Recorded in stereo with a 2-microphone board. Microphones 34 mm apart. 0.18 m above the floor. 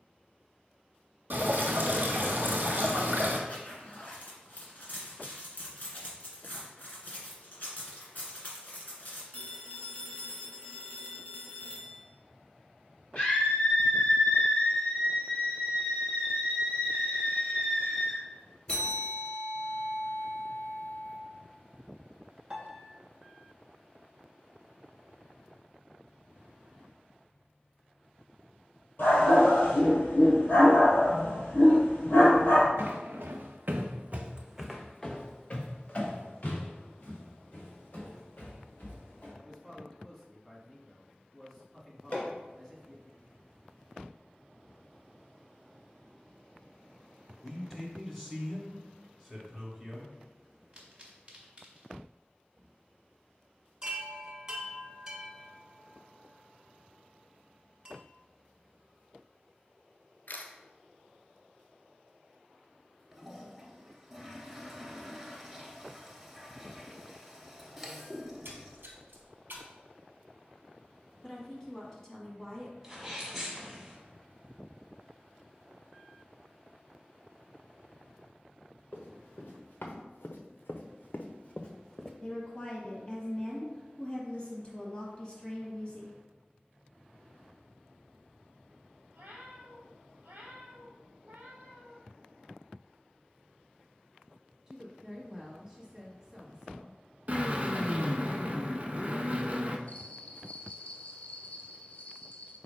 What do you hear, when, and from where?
1.3 s dripping: 65° right (ahead or behind), 1.0 m
3.5 s a zipper: 50° left (ahead or behind), 2.0 m
9.3 s a phone ringing: 40° left (ahead or behind), 1.5 m
13.2 s a scream: 45° left (ahead or behind), 1.8 m
18.7 s a bell: 30° left (ahead or behind), 1.9 m
22.5 s a piano: 25° right (ahead or behind), 0.6 m
29.0 s a dog barking: 70° left (ahead or behind), 1.6 m
32.8 s footsteps: 80° right, 1.1 m; by 39.3 s 55° left (ahead or behind), 3 m
39.4 s a man speaking: 5° left (ahead or behind), 1.0 m
42.1 s hammering: 40° left (ahead or behind), 1.7 m
47.4 s a man speaking: 10° left (ahead or behind), 1.3 m
50.7 s a pop: 30° right (ahead or behind), 1.8 m
53.8 s a chime: 25° right (ahead or behind), 0.9 m
60.3 s a camera shutter: 65° left (ahead or behind), 0.6 m
63.1 s a toilet flushing: 10° right (ahead or behind), 1.0 m
68.2 s a splash: 75° right (ahead or behind), 1.3 m
71.2 s a woman speaking: 10° left (ahead or behind), 1.2 m
72.8 s a sneeze: 10° right (ahead or behind), 1.2 m
78.9 s running footsteps: 65° left (ahead or behind), 1.4 m; by 82.1 s 10° left (ahead or behind), 0.7 m
82.2 s a woman speaking: 25° left (ahead or behind), 1.1 m
89.1 s a cat meowing: 80° right, 1.3 m
94.7 s a woman speaking: 15° right (ahead or behind), 1.1 m
97.3 s a drill: 55° right (ahead or behind), 0.7 m
99.9 s a bell: 45° left (ahead or behind), 0.7 m